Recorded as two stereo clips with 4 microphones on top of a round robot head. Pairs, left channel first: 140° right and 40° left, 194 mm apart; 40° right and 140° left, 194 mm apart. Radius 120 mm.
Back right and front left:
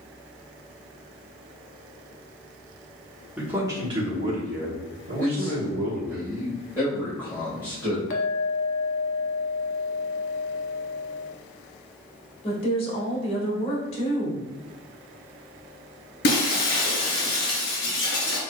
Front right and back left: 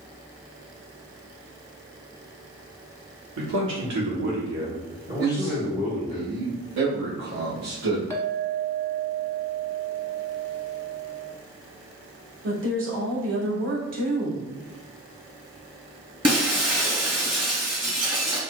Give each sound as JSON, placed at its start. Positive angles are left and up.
{"t": 3.4, "sound": "a man speaking", "azimuth_deg": 125, "distance_m": 1.4}
{"t": 5.2, "sound": "a man speaking", "azimuth_deg": 140, "distance_m": 2.5}
{"t": 8.1, "sound": "a clink", "azimuth_deg": -110, "distance_m": 0.7}
{"t": 12.4, "sound": "a woman speaking", "azimuth_deg": 160, "distance_m": 2.0}
{"t": 16.2, "sound": "breaking glass", "azimuth_deg": -165, "distance_m": 2.0}